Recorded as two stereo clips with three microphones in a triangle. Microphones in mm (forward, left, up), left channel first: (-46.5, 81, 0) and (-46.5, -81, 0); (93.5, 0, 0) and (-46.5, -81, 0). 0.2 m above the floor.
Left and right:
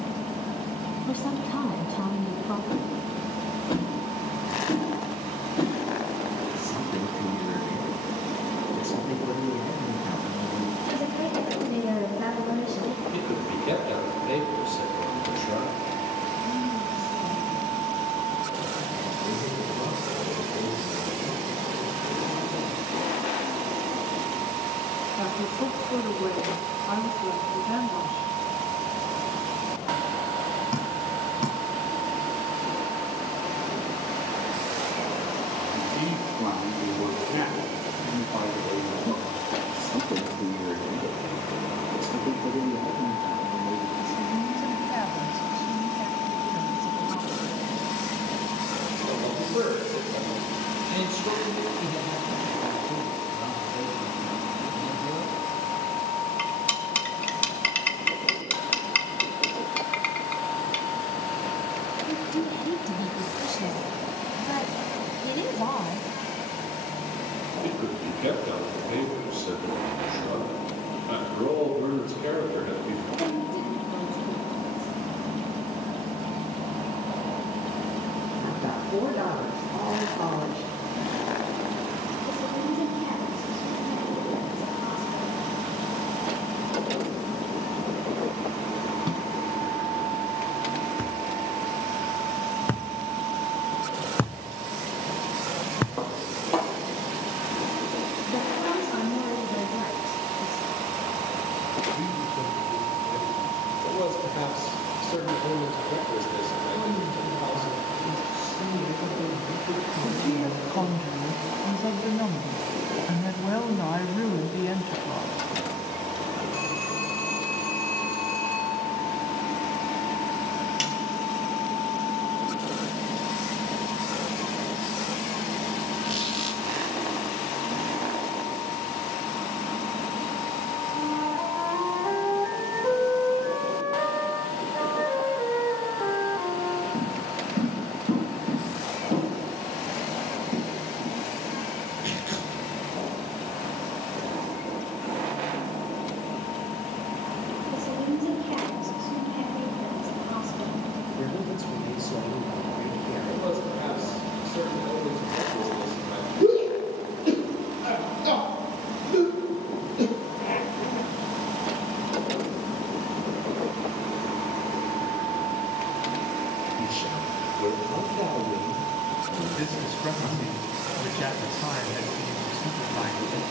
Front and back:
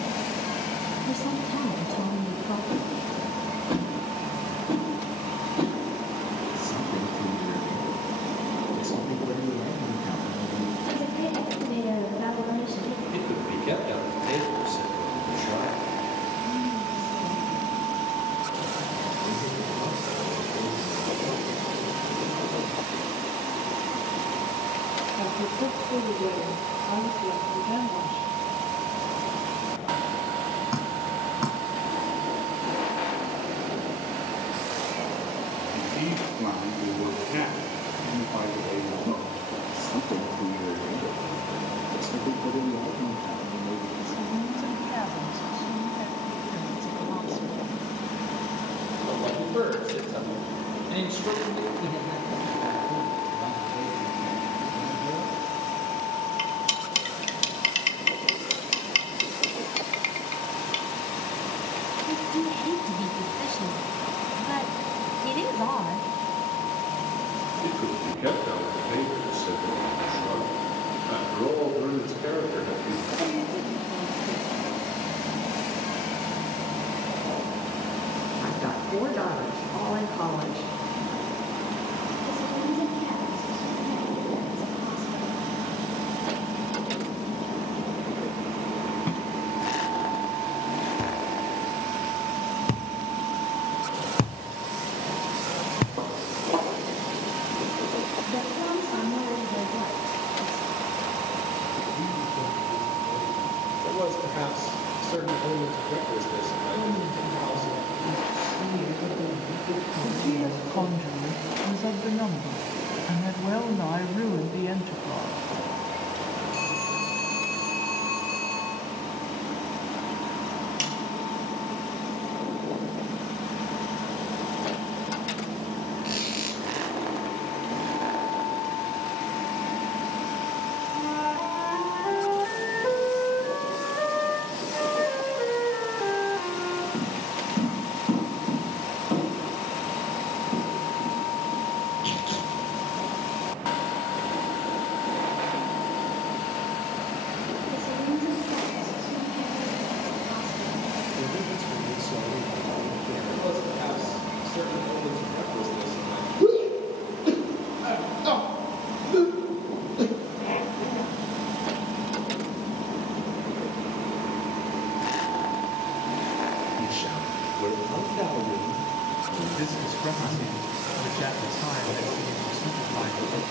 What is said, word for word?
For some time, Tommy knew properly. Something from your... Something from your heaven company. It's a paper made out of macaroni. It could be kept out of paper, said the shop. As he took food away, Arnold began washing. Something from your day. Something for the lightning company. Saloons and cabins soon had the appearance of houses. So like a bird, said someone. And instructed me he had not been back home around the day. I do hate to be suspicious, but it is odd. It could be kept out of the papers, said the shrub. After all, Bernard's character had been I've got four daughters, all in college. The saloons and cabins soon had the appearance of hospitals. The plums are Murray Red Light. There was perhaps certain elements of recklessness in my visit to the household. Tina's conjurers was of the number and had well nigh ruined the enterprise. This discrepancy, which at the time had seemed to simplify the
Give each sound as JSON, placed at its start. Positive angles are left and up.
{"t": 1.1, "sound": "a woman speaking", "azimuth_deg": 15, "distance_m": 1.6}
{"t": 2.7, "sound": "a whoosh", "azimuth_deg": 150, "distance_m": 5.5}
{"t": 6.5, "sound": "a man speaking", "azimuth_deg": -25, "distance_m": 1.8}
{"t": 10.8, "sound": "a woman speaking", "azimuth_deg": -25, "distance_m": 2.5}
{"t": 13.1, "sound": "a man speaking", "azimuth_deg": -130, "distance_m": 5.0}
{"t": 16.3, "sound": "a woman speaking", "azimuth_deg": -80, "distance_m": 7.0}
{"t": 19.0, "sound": "a man speaking", "azimuth_deg": -115, "distance_m": 5.0}
{"t": 25.2, "sound": "a woman speaking", "azimuth_deg": -160, "distance_m": 1.9}
{"t": 30.7, "sound": "dripping", "azimuth_deg": -85, "distance_m": 1.9}
{"t": 35.7, "sound": "a man speaking", "azimuth_deg": -145, "distance_m": 3.5}
{"t": 39.7, "sound": "a man speaking", "azimuth_deg": -35, "distance_m": 4.5}
{"t": 44.0, "sound": "a woman speaking", "azimuth_deg": 60, "distance_m": 1.1}
{"t": 49.0, "sound": "a man speaking", "azimuth_deg": -95, "distance_m": 5.0}
{"t": 51.8, "sound": "a man speaking", "azimuth_deg": 175, "distance_m": 2.0}
{"t": 56.4, "sound": "cutlery clinking", "azimuth_deg": 15, "distance_m": 1.1}
{"t": 62.1, "sound": "a woman speaking", "azimuth_deg": 100, "distance_m": 1.1}
{"t": 67.6, "sound": "a man speaking", "azimuth_deg": -80, "distance_m": 5.5}
{"t": 73.2, "sound": "a woman speaking", "azimuth_deg": 150, "distance_m": 3.5}
{"t": 78.4, "sound": "a woman speaking", "azimuth_deg": -60, "distance_m": 2.0}
{"t": 82.2, "sound": "a woman speaking", "azimuth_deg": -120, "distance_m": 8.0}
{"t": 89.1, "sound": "a snare drum", "azimuth_deg": -45, "distance_m": 0.9}
{"t": 91.0, "sound": "a thud", "azimuth_deg": 15, "distance_m": 0.6}
{"t": 96.0, "sound": "dishes clattering", "azimuth_deg": 175, "distance_m": 3.5}
{"t": 98.3, "sound": "a woman speaking", "azimuth_deg": 160, "distance_m": 3.0}
{"t": 101.9, "sound": "a man speaking", "azimuth_deg": -5, "distance_m": 3.5}
{"t": 103.8, "sound": "a man speaking", "azimuth_deg": 140, "distance_m": 3.5}
{"t": 106.7, "sound": "a woman speaking", "azimuth_deg": -130, "distance_m": 8.0}
{"t": 110.0, "sound": "a woman speaking", "azimuth_deg": 60, "distance_m": 1.0}
{"t": 116.5, "sound": "a phone ringing", "azimuth_deg": -130, "distance_m": 5.0}
{"t": 120.8, "sound": "a snare drum", "azimuth_deg": -175, "distance_m": 2.5}
{"t": 126.0, "sound": "a squeak", "azimuth_deg": 40, "distance_m": 1.0}
{"t": 130.9, "sound": "a flute", "azimuth_deg": -65, "distance_m": 1.6}
{"t": 136.9, "sound": "footsteps", "azimuth_deg": -95, "distance_m": 8.0}
{"t": 142.0, "sound": "tearing paper", "azimuth_deg": -20, "distance_m": 1.7}
{"t": 147.7, "sound": "a woman speaking", "azimuth_deg": -125, "distance_m": 5.5}
{"t": 151.2, "sound": "a man speaking", "azimuth_deg": 155, "distance_m": 4.0}
{"t": 153.3, "sound": "a man speaking", "azimuth_deg": -135, "distance_m": 5.0}
{"t": 156.4, "sound": "a shout", "azimuth_deg": -95, "distance_m": 6.0}
{"t": 160.4, "sound": "a squeak", "azimuth_deg": 65, "distance_m": 0.9}
{"t": 166.8, "sound": "a man speaking", "azimuth_deg": -70, "distance_m": 4.0}
{"t": 169.5, "sound": "a man speaking", "azimuth_deg": 30, "distance_m": 1.2}